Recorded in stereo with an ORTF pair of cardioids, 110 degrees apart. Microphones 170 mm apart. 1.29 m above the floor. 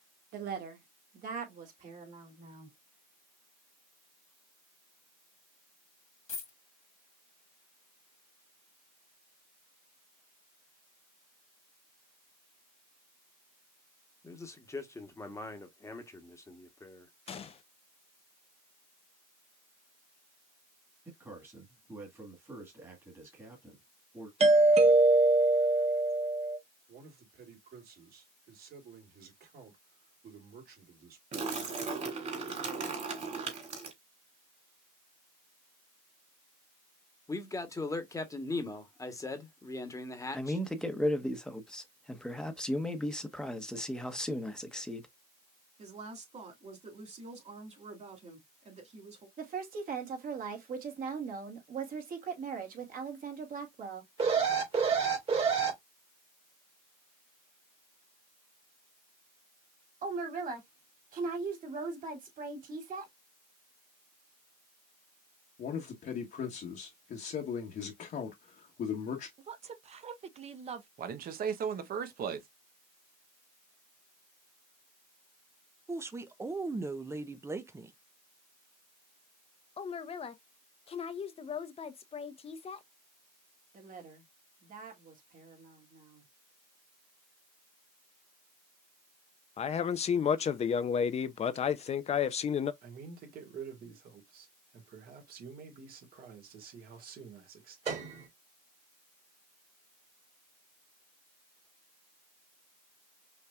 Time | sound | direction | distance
0.3 | a woman speaking | 65° right | 2 m
6.3 | a dropped coin | 45° left | 1.7 m
14.2 | a man speaking | 15° left | 1.3 m
17.3 | a gunshot | 35° left | 0.6 m
21.1 | a man speaking | 15° right | 1.9 m
24.4 | a doorbell | 35° right | 1.4 m
26.9 | a man speaking | 60° right | 3 m
31.3 | a splash | 40° right | 3 m
37.3 | a man speaking | 20° left | 1.3 m
40.3 | a man speaking | 5° left | 1.1 m
45.8 | a woman speaking | 35° right | 3 m
49.4 | a woman speaking | 55° right | 2.5 m
54.2 | an alarm | 35° right | 2.5 m
60.0 | a woman speaking | 50° right | 3 m
65.6 | a man speaking | 55° left | 1.3 m
69.4 | a woman speaking | 35° right | 0.9 m
71.0 | a man speaking | 55° right | 1.1 m
75.9 | a woman speaking | 15° right | 0.7 m
79.8 | a woman speaking | 35° left | 0.9 m
83.7 | a woman speaking | 50° right | 2 m
89.6 | a man speaking | 40° left | 0.7 m
92.8 | a man speaking | 60° right | 2 m
97.9 | a piano | 40° right | 2.5 m